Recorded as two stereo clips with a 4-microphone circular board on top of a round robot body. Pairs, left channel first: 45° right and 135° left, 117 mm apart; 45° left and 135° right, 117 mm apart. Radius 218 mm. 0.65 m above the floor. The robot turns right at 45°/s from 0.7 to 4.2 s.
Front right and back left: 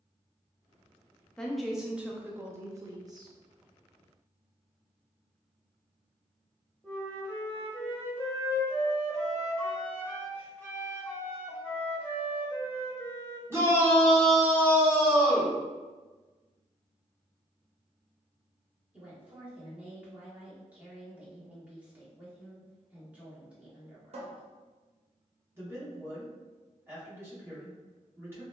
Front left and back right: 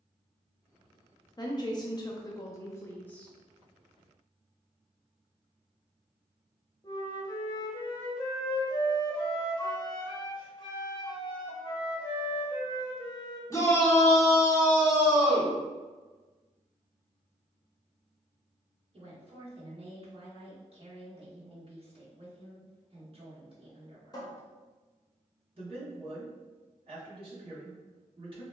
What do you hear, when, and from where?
1.4 s a woman speaking: 35° left, 0.6 m; by 3.3 s 120° left, 0.6 m
6.8 s a flute: 25° left, 1.0 m
13.5 s a shout: 85° left, 1.2 m
18.9 s a woman speaking: 150° right, 1.5 m
24.1 s a cupboard door: 105° left, 0.6 m
25.6 s a man speaking: 160° right, 1.5 m